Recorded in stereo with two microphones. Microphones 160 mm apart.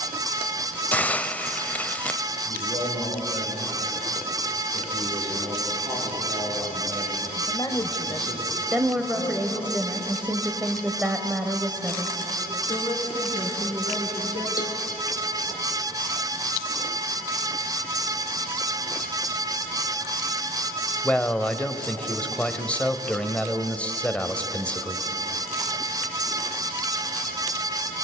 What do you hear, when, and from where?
0.9 s a hiss: 10° left (ahead or behind), 0.6 m
2.5 s a man speaking: 5° right (ahead or behind), 9.5 m
7.4 s a woman speaking: 25° left (ahead or behind), 1.2 m
8.7 s a woman speaking: 5° right (ahead or behind), 1.5 m
12.7 s a woman speaking: 30° left (ahead or behind), 4 m
14.6 s a cowbell: 65° left (ahead or behind), 2 m
21.0 s a man speaking: 10° left (ahead or behind), 1.2 m